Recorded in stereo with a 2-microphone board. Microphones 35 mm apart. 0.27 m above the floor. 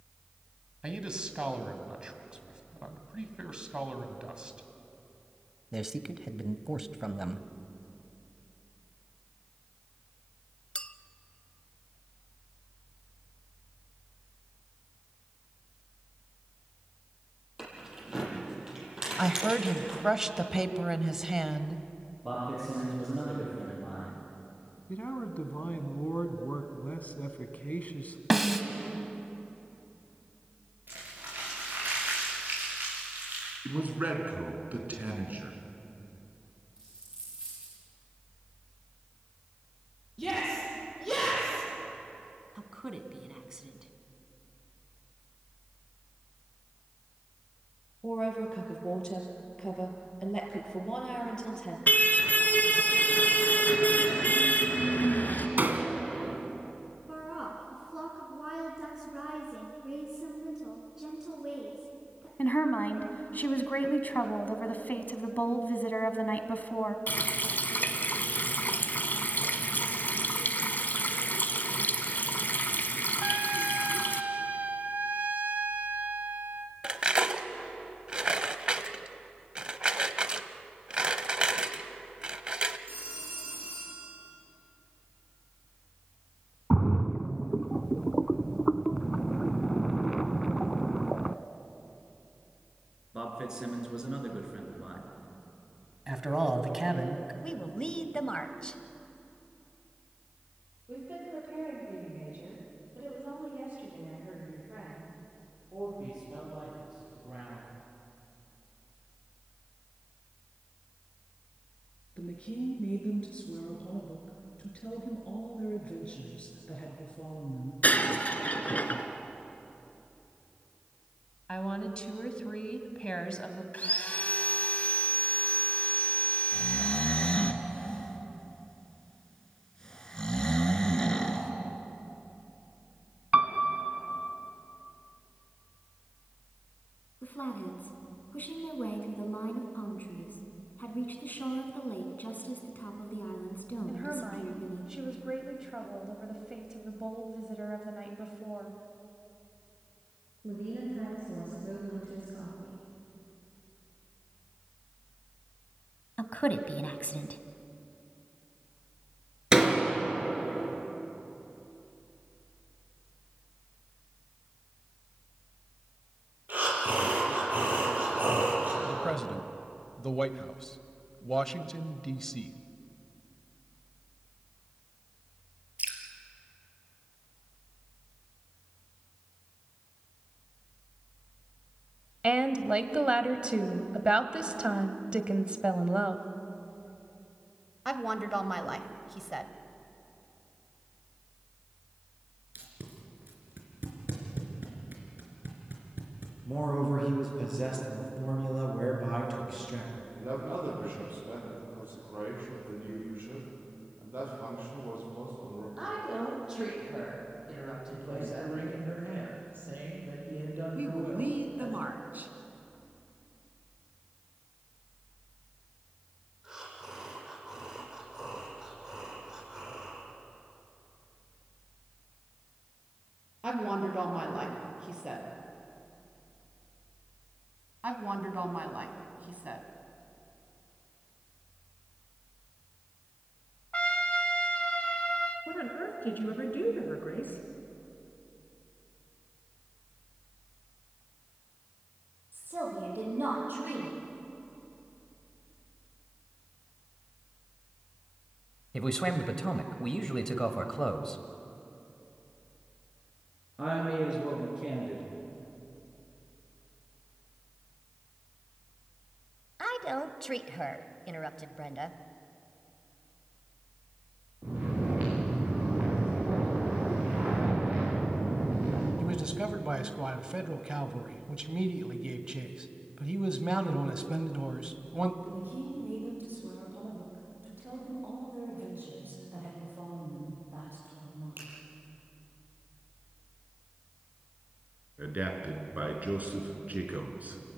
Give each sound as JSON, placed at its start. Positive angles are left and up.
{"t": 0.8, "sound": "a man speaking", "side_deg": -25, "distance_m": 2.0}
{"t": 5.7, "sound": "a man speaking", "side_deg": -10, "distance_m": 1.1}
{"t": 10.8, "sound": "a clink", "side_deg": 30, "distance_m": 0.6}
{"t": 17.6, "sound": "keys jangling", "side_deg": -20, "distance_m": 6.0}
{"t": 19.2, "sound": "a woman speaking", "side_deg": -15, "distance_m": 1.1}
{"t": 22.2, "sound": "a man speaking", "side_deg": -5, "distance_m": 6.5}
{"t": 24.9, "sound": "a man speaking", "side_deg": 50, "distance_m": 1.8}
{"t": 28.3, "sound": "a snare drum", "side_deg": -5, "distance_m": 1.7}
{"t": 30.9, "sound": "crumpling", "side_deg": -90, "distance_m": 9.5}
{"t": 33.6, "sound": "a man speaking", "side_deg": -55, "distance_m": 3.5}
{"t": 36.8, "sound": "a dropped coin", "side_deg": -25, "distance_m": 10.0}
{"t": 40.2, "sound": "a shout", "side_deg": -5, "distance_m": 7.0}
{"t": 42.5, "sound": "a woman speaking", "side_deg": -15, "distance_m": 2.0}
{"t": 48.0, "sound": "a woman speaking", "side_deg": 20, "distance_m": 5.0}
{"t": 51.9, "sound": "a car horn", "side_deg": 60, "distance_m": 2.0}
{"t": 55.6, "sound": "a door slam", "side_deg": -60, "distance_m": 1.8}
{"t": 57.1, "sound": "a woman speaking", "side_deg": -15, "distance_m": 3.0}
{"t": 62.4, "sound": "a woman speaking", "side_deg": 55, "distance_m": 1.8}
{"t": 67.1, "sound": "a running tap", "side_deg": 65, "distance_m": 1.2}
{"t": 73.2, "sound": "a trumpet", "side_deg": -60, "distance_m": 0.8}
{"t": 76.8, "sound": "cutlery clinking", "side_deg": -30, "distance_m": 0.9}
{"t": 82.9, "sound": "a phone ringing", "side_deg": -85, "distance_m": 8.0}
{"t": 86.7, "sound": "a splash", "side_deg": 5, "distance_m": 0.6}
{"t": 93.1, "sound": "a man speaking", "side_deg": -20, "distance_m": 4.5}
{"t": 96.1, "sound": "a man speaking", "side_deg": -15, "distance_m": 2.0}
{"t": 97.4, "sound": "a woman speaking", "side_deg": 30, "distance_m": 1.5}
{"t": 100.9, "sound": "a woman speaking", "side_deg": -60, "distance_m": 9.0}
{"t": 105.7, "sound": "a man speaking", "side_deg": -55, "distance_m": 6.5}
{"t": 112.2, "sound": "a woman speaking", "side_deg": 35, "distance_m": 3.5}
{"t": 117.8, "sound": "breaking glass", "side_deg": 50, "distance_m": 1.5}
{"t": 121.5, "sound": "a woman speaking", "side_deg": 30, "distance_m": 2.0}
{"t": 123.7, "sound": "sawing", "side_deg": 50, "distance_m": 1.0}
{"t": 126.5, "sound": "snoring", "side_deg": 20, "distance_m": 1.5}
{"t": 133.3, "sound": "a piano", "side_deg": -45, "distance_m": 2.5}
{"t": 137.2, "sound": "a woman speaking", "side_deg": 60, "distance_m": 3.0}
{"t": 143.9, "sound": "a woman speaking", "side_deg": -20, "distance_m": 1.7}
{"t": 150.4, "sound": "a woman speaking", "side_deg": -70, "distance_m": 5.0}
{"t": 156.2, "sound": "a woman speaking", "side_deg": 50, "distance_m": 1.4}
{"t": 159.5, "sound": "a door slam", "side_deg": -25, "distance_m": 3.5}
{"t": 166.5, "sound": "breathing", "side_deg": -55, "distance_m": 6.0}
{"t": 168.8, "sound": "a man speaking", "side_deg": 15, "distance_m": 0.9}
{"t": 175.8, "sound": "dripping", "side_deg": -45, "distance_m": 2.5}
{"t": 182.2, "sound": "a woman speaking", "side_deg": -30, "distance_m": 1.2}
{"t": 187.8, "sound": "a woman speaking", "side_deg": 0, "distance_m": 1.3}
{"t": 192.6, "sound": "tape being pulled", "side_deg": -70, "distance_m": 3.5}
{"t": 196.4, "sound": "a man speaking", "side_deg": -10, "distance_m": 6.5}
{"t": 200.1, "sound": "a man speaking", "side_deg": -75, "distance_m": 8.5}
{"t": 205.8, "sound": "a woman speaking", "side_deg": -20, "distance_m": 8.5}
{"t": 207.9, "sound": "a man speaking", "side_deg": -75, "distance_m": 8.0}
{"t": 210.8, "sound": "a woman speaking", "side_deg": -55, "distance_m": 3.0}
{"t": 216.4, "sound": "breathing", "side_deg": -20, "distance_m": 8.0}
{"t": 223.4, "sound": "a woman speaking", "side_deg": -30, "distance_m": 5.0}
{"t": 227.8, "sound": "a woman speaking", "side_deg": -50, "distance_m": 2.5}
{"t": 233.7, "sound": "a trumpet", "side_deg": 35, "distance_m": 1.9}
{"t": 235.5, "sound": "a woman speaking", "side_deg": 60, "distance_m": 4.0}
{"t": 242.3, "sound": "a woman speaking", "side_deg": -80, "distance_m": 8.0}
{"t": 248.7, "sound": "a man speaking", "side_deg": 15, "distance_m": 1.3}
{"t": 253.6, "sound": "a woman speaking", "side_deg": -25, "distance_m": 4.0}
{"t": 259.6, "sound": "a woman speaking", "side_deg": 15, "distance_m": 1.0}
{"t": 264.4, "sound": "snoring", "side_deg": -50, "distance_m": 9.5}
{"t": 269.0, "sound": "a man speaking", "side_deg": -25, "distance_m": 1.6}
{"t": 275.2, "sound": "a woman speaking", "side_deg": -80, "distance_m": 9.5}
{"t": 281.4, "sound": "a finger snap", "side_deg": -70, "distance_m": 7.0}
{"t": 285.0, "sound": "a man speaking", "side_deg": -50, "distance_m": 3.5}